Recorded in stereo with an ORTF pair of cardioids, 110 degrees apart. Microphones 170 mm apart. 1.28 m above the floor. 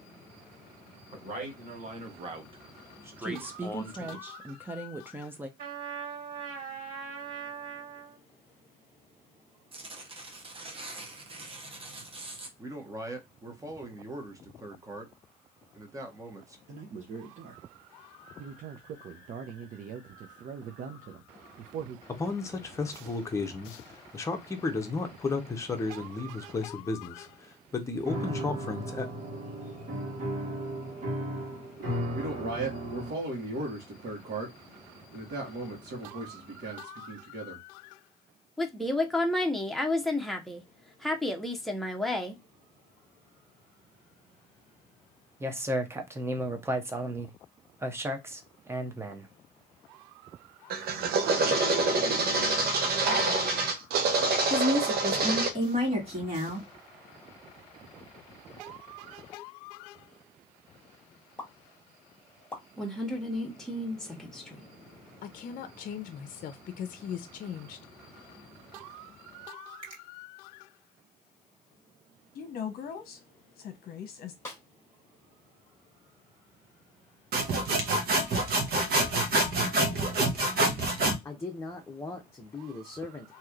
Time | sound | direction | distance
1.1 | a man speaking | 50° right | 2 m
3.2 | a woman speaking | 10° right | 0.6 m
5.6 | a trumpet | 60° right | 1.9 m
9.7 | tearing paper | 35° right | 1.0 m
12.6 | a man speaking | 20° right | 1.0 m
16.7 | a man speaking | 50° right | 1.2 m
18.4 | a man speaking | 55° right | 0.6 m
22.1 | a man speaking | 20° left | 0.8 m
28.1 | a piano | 50° right | 1.8 m
32.1 | a man speaking | 60° right | 1.5 m
38.6 | a woman speaking | straight ahead | 0.8 m
45.4 | a man speaking | 15° right | 0.8 m
50.7 | a drill | 65° right | 0.6 m
54.5 | a woman speaking | 40° right | 2 m
61.4 | a pop | 10° left | 1.5 m
62.8 | a woman speaking | 5° left | 1.3 m
65.2 | a woman speaking | 55° left | 0.6 m
69.8 | a finger snap | 55° right | 2 m
72.3 | a woman speaking | 55° left | 0.8 m
74.5 | a snare drum | 15° left | 1.1 m
77.3 | sawing | 65° right | 1.0 m
81.2 | a man speaking | 15° left | 0.8 m